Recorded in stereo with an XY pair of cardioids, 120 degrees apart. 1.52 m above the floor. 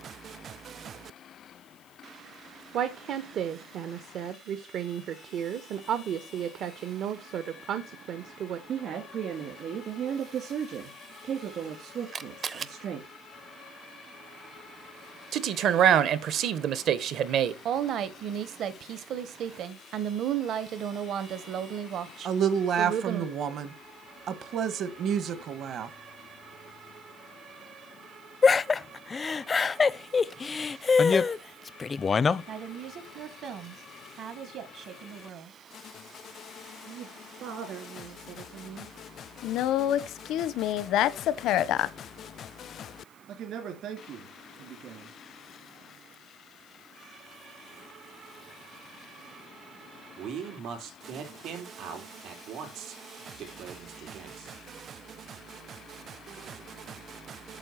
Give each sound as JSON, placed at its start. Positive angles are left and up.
{"t": 2.7, "sound": "a woman speaking", "azimuth_deg": -65, "distance_m": 1.1}
{"t": 8.7, "sound": "a woman speaking", "azimuth_deg": -60, "distance_m": 2.5}
{"t": 12.1, "sound": "a camera shutter", "azimuth_deg": -40, "distance_m": 0.8}
{"t": 15.3, "sound": "a man speaking", "azimuth_deg": -65, "distance_m": 1.3}
{"t": 17.6, "sound": "a woman speaking", "azimuth_deg": -60, "distance_m": 1.4}
{"t": 22.2, "sound": "a woman speaking", "azimuth_deg": -60, "distance_m": 1.6}
{"t": 28.4, "sound": "laughter", "azimuth_deg": 25, "distance_m": 0.6}
{"t": 31.0, "sound": "a man speaking", "azimuth_deg": 30, "distance_m": 0.6}
{"t": 32.5, "sound": "a woman speaking", "azimuth_deg": -65, "distance_m": 1.8}
{"t": 36.9, "sound": "a woman speaking", "azimuth_deg": -70, "distance_m": 3.5}
{"t": 39.4, "sound": "a woman speaking", "azimuth_deg": 70, "distance_m": 1.0}
{"t": 43.3, "sound": "a man speaking", "azimuth_deg": -65, "distance_m": 2.5}
{"t": 50.2, "sound": "a man speaking", "azimuth_deg": -65, "distance_m": 4.0}